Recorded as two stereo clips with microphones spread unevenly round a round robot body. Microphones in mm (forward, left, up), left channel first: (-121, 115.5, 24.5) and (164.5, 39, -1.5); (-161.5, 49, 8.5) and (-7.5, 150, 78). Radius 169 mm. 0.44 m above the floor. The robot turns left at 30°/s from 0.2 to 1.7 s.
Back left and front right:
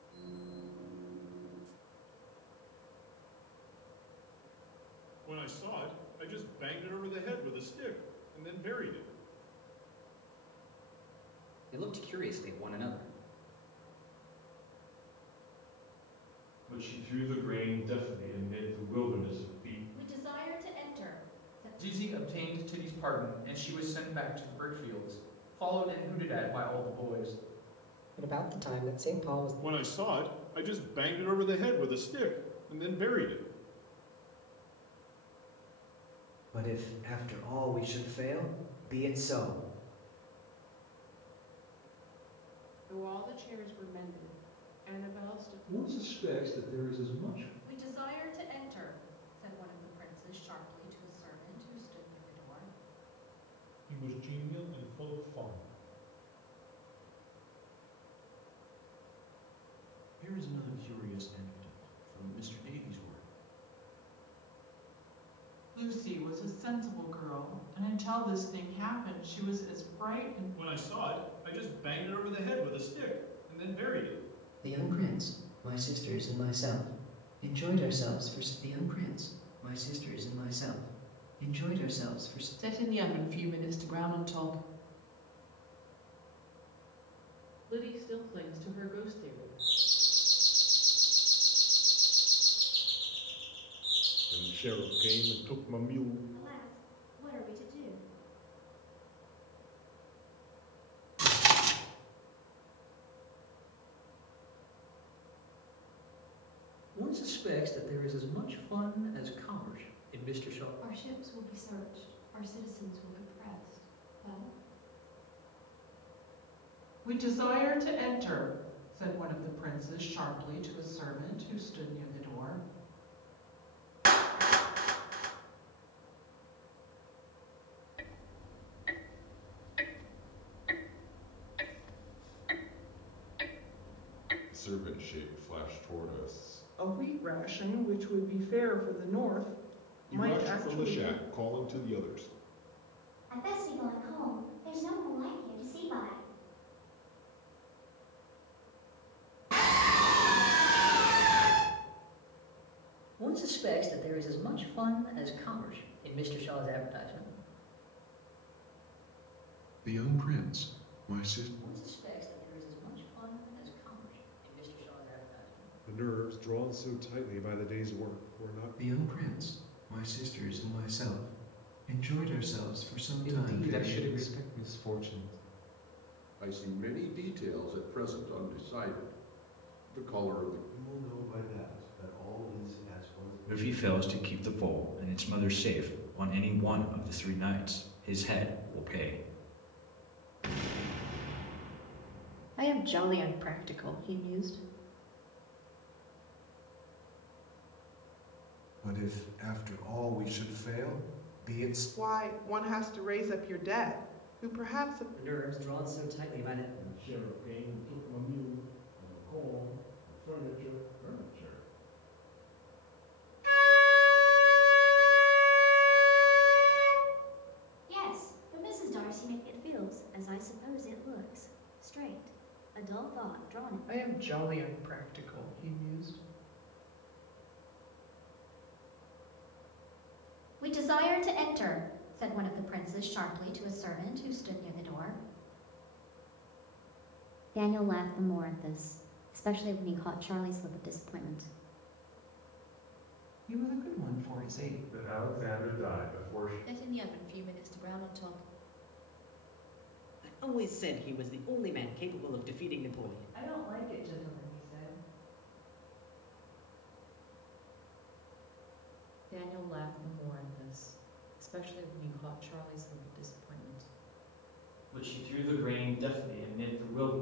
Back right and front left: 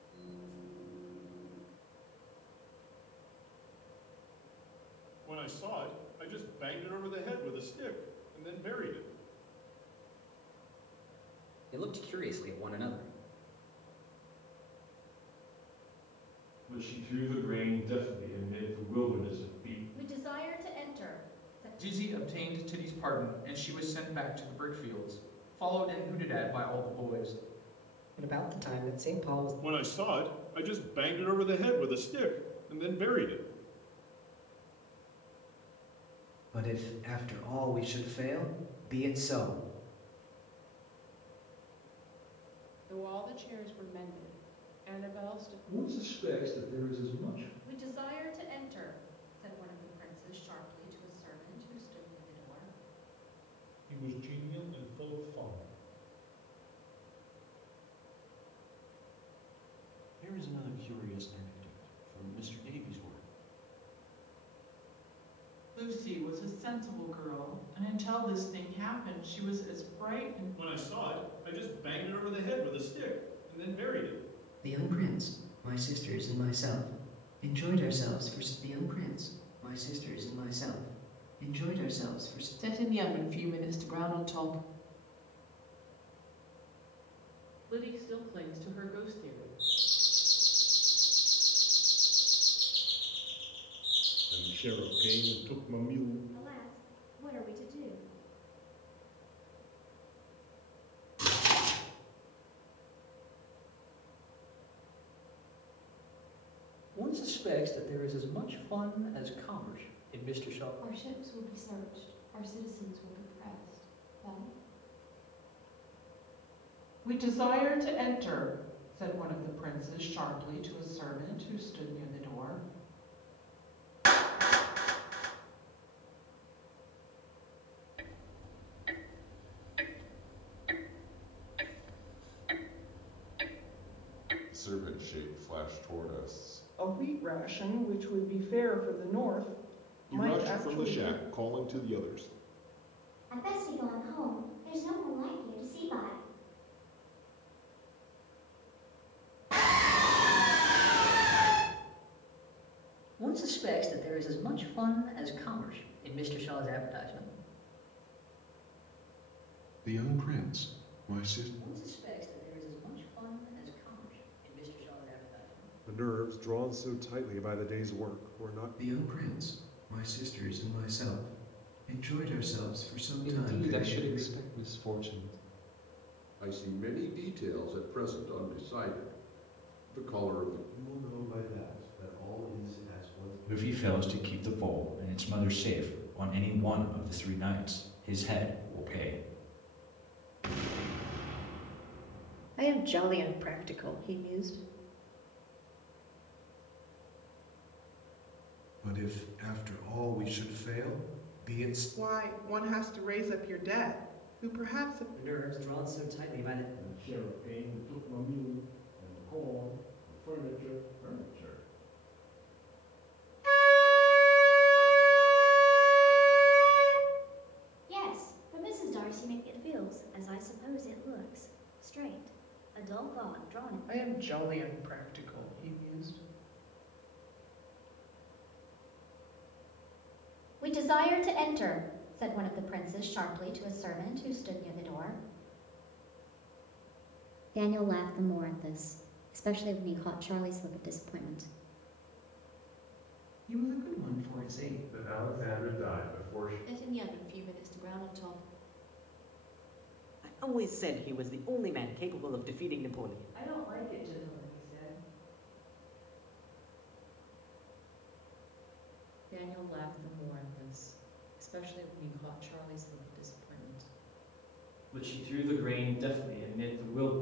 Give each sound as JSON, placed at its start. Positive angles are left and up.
{"t": 5.3, "sound": "a man speaking", "azimuth_deg": -45, "distance_m": 1.2}
{"t": 11.7, "sound": "a man speaking", "azimuth_deg": 15, "distance_m": 1.3}
{"t": 16.7, "sound": "a man speaking", "azimuth_deg": -55, "distance_m": 2.0}
{"t": 19.9, "sound": "a woman speaking", "azimuth_deg": -80, "distance_m": 1.5}
{"t": 21.8, "sound": "a man speaking", "azimuth_deg": -75, "distance_m": 1.3}
{"t": 28.2, "sound": "a man speaking", "azimuth_deg": 50, "distance_m": 1.4}
{"t": 29.6, "sound": "a man speaking", "azimuth_deg": -20, "distance_m": 0.7}
{"t": 36.5, "sound": "a man speaking", "azimuth_deg": -85, "distance_m": 0.9}
{"t": 42.9, "sound": "a woman speaking", "azimuth_deg": -65, "distance_m": 1.1}
{"t": 45.7, "sound": "a man speaking", "azimuth_deg": -55, "distance_m": 3.5}
{"t": 47.6, "sound": "a woman speaking", "azimuth_deg": 20, "distance_m": 2.5}
{"t": 53.9, "sound": "a man speaking", "azimuth_deg": 50, "distance_m": 3.0}
{"t": 60.2, "sound": "a man speaking", "azimuth_deg": -30, "distance_m": 1.4}
{"t": 65.8, "sound": "a woman speaking", "azimuth_deg": 10, "distance_m": 2.5}
{"t": 70.6, "sound": "a man speaking", "azimuth_deg": 5, "distance_m": 2.0}
{"t": 74.6, "sound": "a man speaking", "azimuth_deg": 50, "distance_m": 1.5}
{"t": 78.6, "sound": "a man speaking", "azimuth_deg": -50, "distance_m": 2.5}
{"t": 82.6, "sound": "a woman speaking", "azimuth_deg": -60, "distance_m": 1.5}
{"t": 87.7, "sound": "a woman speaking", "azimuth_deg": 35, "distance_m": 1.3}
{"t": 89.6, "sound": "a doorbell", "azimuth_deg": -60, "distance_m": 3.5}
{"t": 94.3, "sound": "a man speaking", "azimuth_deg": 65, "distance_m": 1.1}
{"t": 96.3, "sound": "a woman speaking", "azimuth_deg": -55, "distance_m": 4.0}
{"t": 101.2, "sound": "chewing", "azimuth_deg": 0, "distance_m": 0.8}
{"t": 107.0, "sound": "a man speaking", "azimuth_deg": -30, "distance_m": 1.4}
{"t": 110.8, "sound": "a woman speaking", "azimuth_deg": -45, "distance_m": 3.0}
{"t": 117.0, "sound": "a woman speaking", "azimuth_deg": -45, "distance_m": 3.0}
{"t": 124.0, "sound": "a clap", "azimuth_deg": 0, "distance_m": 0.6}
{"t": 128.0, "sound": "ticking", "azimuth_deg": 90, "distance_m": 0.6}
{"t": 134.5, "sound": "a man speaking", "azimuth_deg": 125, "distance_m": 1.2}
{"t": 136.8, "sound": "a woman speaking", "azimuth_deg": -45, "distance_m": 1.3}
{"t": 140.1, "sound": "a man speaking", "azimuth_deg": 100, "distance_m": 1.1}
{"t": 143.3, "sound": "a woman speaking", "azimuth_deg": -35, "distance_m": 2.5}
{"t": 149.5, "sound": "a scream", "azimuth_deg": 0, "distance_m": 1.5}
{"t": 153.2, "sound": "a man speaking", "azimuth_deg": -75, "distance_m": 1.2}
{"t": 159.8, "sound": "a man speaking", "azimuth_deg": -25, "distance_m": 0.9}
{"t": 161.6, "sound": "a man speaking", "azimuth_deg": 0, "distance_m": 3.0}
{"t": 165.9, "sound": "a man speaking", "azimuth_deg": 135, "distance_m": 0.8}
{"t": 168.8, "sound": "a man speaking", "azimuth_deg": 30, "distance_m": 3.0}
{"t": 173.2, "sound": "a man speaking", "azimuth_deg": 90, "distance_m": 1.3}
{"t": 176.4, "sound": "a man speaking", "azimuth_deg": 15, "distance_m": 1.5}
{"t": 180.7, "sound": "a man speaking", "azimuth_deg": -15, "distance_m": 3.5}
{"t": 183.5, "sound": "a man speaking", "azimuth_deg": -5, "distance_m": 1.3}
{"t": 190.4, "sound": "an explosion", "azimuth_deg": -15, "distance_m": 0.8}
{"t": 192.6, "sound": "a woman speaking", "azimuth_deg": 10, "distance_m": 1.0}
{"t": 198.8, "sound": "a man speaking", "azimuth_deg": 55, "distance_m": 1.6}
{"t": 202.0, "sound": "a woman speaking", "azimuth_deg": 65, "distance_m": 1.1}
{"t": 205.2, "sound": "a man speaking", "azimuth_deg": 15, "distance_m": 2.0}
{"t": 206.8, "sound": "a man speaking", "azimuth_deg": -60, "distance_m": 3.5}
{"t": 213.4, "sound": "a flute", "azimuth_deg": -65, "distance_m": 1.9}
{"t": 217.9, "sound": "a woman speaking", "azimuth_deg": -45, "distance_m": 3.5}
{"t": 219.4, "sound": "a woman speaking", "azimuth_deg": 30, "distance_m": 1.4}
{"t": 223.9, "sound": "a woman speaking", "azimuth_deg": 30, "distance_m": 2.0}
{"t": 230.6, "sound": "a woman speaking", "azimuth_deg": -45, "distance_m": 1.4}
{"t": 237.6, "sound": "a woman speaking", "azimuth_deg": 50, "distance_m": 0.8}
{"t": 243.5, "sound": "a woman speaking", "azimuth_deg": 40, "distance_m": 3.0}
{"t": 244.9, "sound": "a man speaking", "azimuth_deg": -30, "distance_m": 4.0}
{"t": 246.7, "sound": "a woman speaking", "azimuth_deg": 0, "distance_m": 1.5}
{"t": 250.2, "sound": "a man speaking", "azimuth_deg": 150, "distance_m": 0.8}
{"t": 253.3, "sound": "a woman speaking", "azimuth_deg": -15, "distance_m": 2.5}
{"t": 259.3, "sound": "a woman speaking", "azimuth_deg": 65, "distance_m": 1.7}
{"t": 264.9, "sound": "a man speaking", "azimuth_deg": -70, "distance_m": 1.6}